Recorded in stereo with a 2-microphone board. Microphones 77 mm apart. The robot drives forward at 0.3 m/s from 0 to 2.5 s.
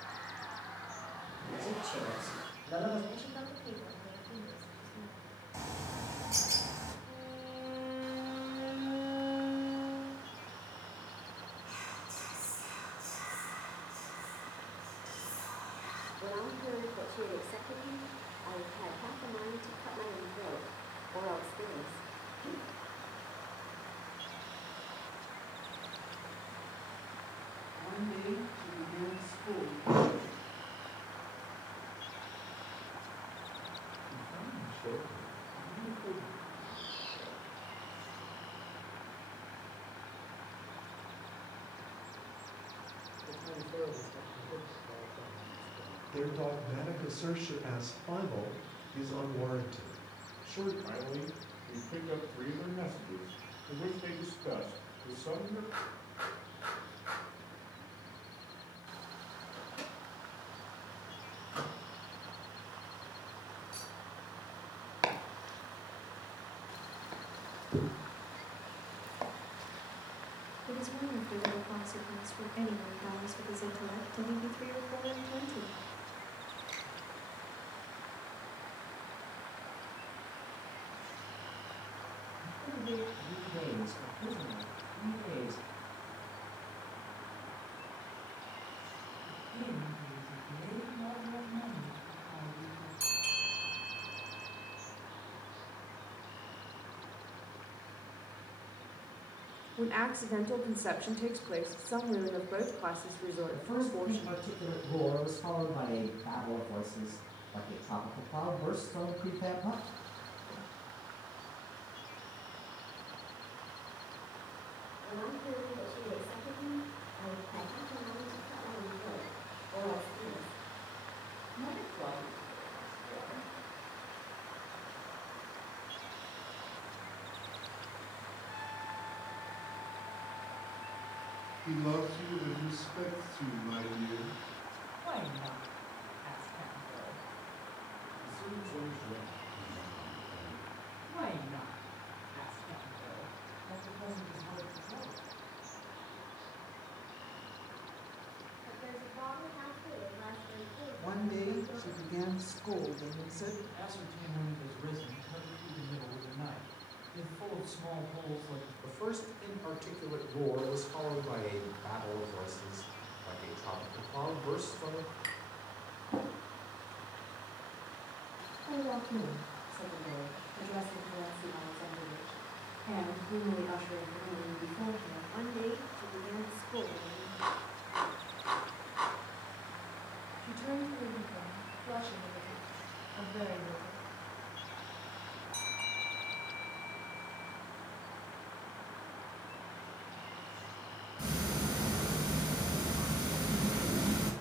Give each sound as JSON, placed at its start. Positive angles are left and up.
{"t": 1.5, "sound": "a man speaking", "side_deg": -5, "distance_m": 1.9}
{"t": 3.1, "sound": "a woman speaking", "side_deg": 10, "distance_m": 1.3}
{"t": 5.5, "sound": "a bird", "side_deg": -40, "distance_m": 1.0}
{"t": 7.0, "sound": "a violin", "side_deg": -40, "distance_m": 2.0}
{"t": 11.7, "sound": "whispering", "side_deg": 10, "distance_m": 1.2}
{"t": 16.2, "sound": "a woman speaking", "side_deg": -35, "distance_m": 0.9}
{"t": 22.4, "sound": "a whoosh", "side_deg": -50, "distance_m": 2.0}
{"t": 27.8, "sound": "a woman speaking", "side_deg": 10, "distance_m": 3.0}
{"t": 29.9, "sound": "a thud", "side_deg": -55, "distance_m": 1.0}
{"t": 34.1, "sound": "a man speaking", "side_deg": 15, "distance_m": 1.1}
{"t": 36.5, "sound": "a squeak", "side_deg": 15, "distance_m": 0.8}
{"t": 43.2, "sound": "a man speaking", "side_deg": -25, "distance_m": 1.2}
{"t": 46.1, "sound": "a man speaking", "side_deg": -10, "distance_m": 1.1}
{"t": 50.8, "sound": "a man speaking", "side_deg": -50, "distance_m": 1.8}
{"t": 55.7, "sound": "a clap", "side_deg": -20, "distance_m": 1.8}
{"t": 59.5, "sound": "a microwave", "side_deg": -20, "distance_m": 3.5}
{"t": 63.7, "sound": "a clink", "side_deg": 10, "distance_m": 3.0}
{"t": 65.0, "sound": "chopping", "side_deg": -55, "distance_m": 0.6}
{"t": 70.7, "sound": "a woman speaking", "side_deg": -5, "distance_m": 1.1}
{"t": 76.7, "sound": "a finger snap", "side_deg": -65, "distance_m": 2.5}
{"t": 82.4, "sound": "a man speaking", "side_deg": -40, "distance_m": 2.0}
{"t": 89.3, "sound": "a woman speaking", "side_deg": -60, "distance_m": 2.0}
{"t": 93.0, "sound": "a bell", "side_deg": -20, "distance_m": 2.5}
{"t": 99.8, "sound": "a woman speaking", "side_deg": -25, "distance_m": 0.8}
{"t": 103.5, "sound": "a man speaking", "side_deg": 50, "distance_m": 1.8}
{"t": 110.5, "sound": "a snare drum", "side_deg": -5, "distance_m": 1.2}
{"t": 115.0, "sound": "a woman speaking", "side_deg": -60, "distance_m": 4.5}
{"t": 121.6, "sound": "a man speaking", "side_deg": -5, "distance_m": 3.0}
{"t": 128.5, "sound": "a trumpet", "side_deg": -55, "distance_m": 4.5}
{"t": 131.7, "sound": "a man speaking", "side_deg": -60, "distance_m": 3.0}
{"t": 135.0, "sound": "a woman speaking", "side_deg": -50, "distance_m": 1.6}
{"t": 138.2, "sound": "a man speaking", "side_deg": 0, "distance_m": 1.6}
{"t": 141.1, "sound": "a woman speaking", "side_deg": -30, "distance_m": 3.5}
{"t": 143.7, "sound": "a woman speaking", "side_deg": -50, "distance_m": 2.5}
{"t": 148.7, "sound": "a woman speaking", "side_deg": -20, "distance_m": 3.0}
{"t": 151.0, "sound": "a woman speaking", "side_deg": 45, "distance_m": 1.0}
{"t": 153.7, "sound": "a man speaking", "side_deg": -55, "distance_m": 2.0}
{"t": 158.8, "sound": "a man speaking", "side_deg": -5, "distance_m": 1.7}
{"t": 165.2, "sound": "tapping", "side_deg": -75, "distance_m": 1.1}
{"t": 168.7, "sound": "a woman speaking", "side_deg": -50, "distance_m": 2.0}
{"t": 175.3, "sound": "a woman speaking", "side_deg": -20, "distance_m": 0.9}
{"t": 177.4, "sound": "a clap", "side_deg": -10, "distance_m": 1.2}
{"t": 180.4, "sound": "a woman speaking", "side_deg": -25, "distance_m": 1.9}
{"t": 185.5, "sound": "a bell", "side_deg": 15, "distance_m": 3.0}
{"t": 191.2, "sound": "ticking", "side_deg": -55, "distance_m": 1.6}